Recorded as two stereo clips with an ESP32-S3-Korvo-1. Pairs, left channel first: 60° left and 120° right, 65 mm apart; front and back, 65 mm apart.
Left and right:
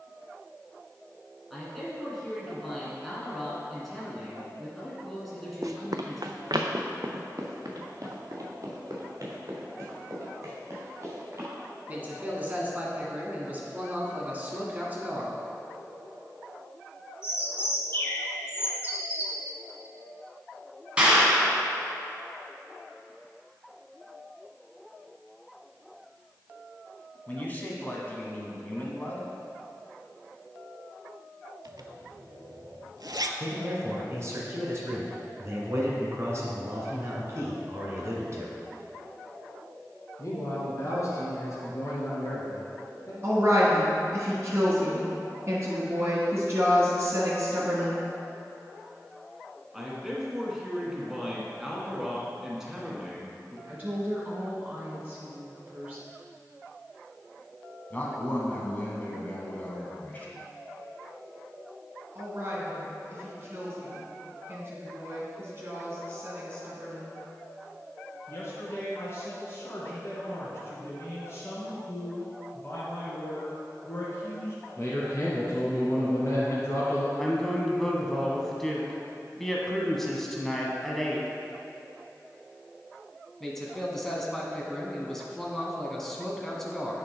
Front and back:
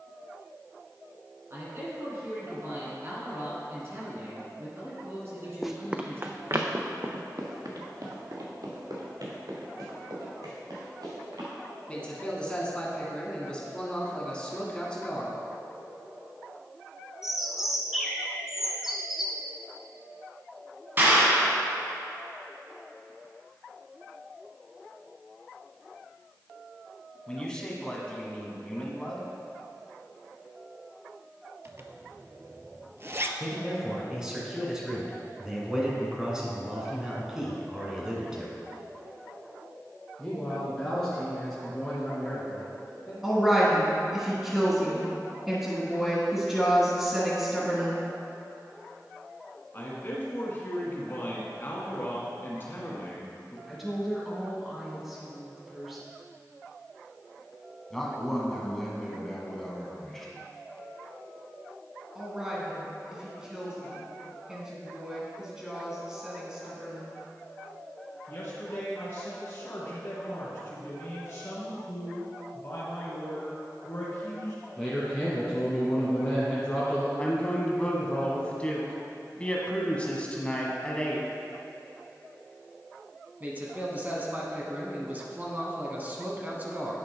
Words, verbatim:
I echo hearing of buying Amarok and Tamilane without going to do anything. Pizza failed a satisfied picker and was flung off like a smoked out cigar. When you say blood, do you mean human blood? Taking therefore a circuitous route, they avoided recrossing the lofty mountain peak already alluded to. Meanwhile, the Ballast team has been going unrecognized. I'll ride him, if he kills you, answered the boy, his jaws setting stubbornly. I therefore hearing to bind Amarok and Tamilane. I told her all I had seen in person. Not one ever led there back without our permission. I'll ride him, if he kills you, answered the boy, his jaws setting stubbornly. Yesterday I sent a sergeant at arms to relieve some who, by my order, were accused. Later, Campbell told me one of the men had dropped a... I'm going to Bougival with the Duke. Be at Prudence's tonight at eight. Pizza failed to satisfy Pickering and was flung off like a smoked out cigar.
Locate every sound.
1.5 s a man speaking: 145° left, 2 m
5.6 s running footsteps: 90° right, 0.6 m; by 11.5 s 170° right, 4.5 m
11.9 s a man speaking: 70° right, 1.5 m
17.2 s a bird: 95° left, 0.9 m
21.0 s a clap: straight behind, 1.6 m
27.3 s a man speaking: 60° left, 1.2 m
31.6 s a zipper: 130° right, 0.5 m
33.4 s a man speaking: 100° right, 1.7 m
40.2 s a man speaking: 80° left, 2.0 m
43.2 s a woman speaking: 95° right, 1.3 m
49.7 s a man speaking: 40° right, 1.6 m
53.7 s a woman speaking: 95° right, 1.2 m
57.9 s a man speaking: 80° left, 1.5 m
62.1 s a woman speaking: 105° right, 2 m
68.3 s a man speaking: 30° left, 1.7 m
74.8 s a man speaking: 70° left, 1.5 m
77.2 s a man speaking: 15° right, 1.0 m
83.4 s a man speaking: 140° left, 1.2 m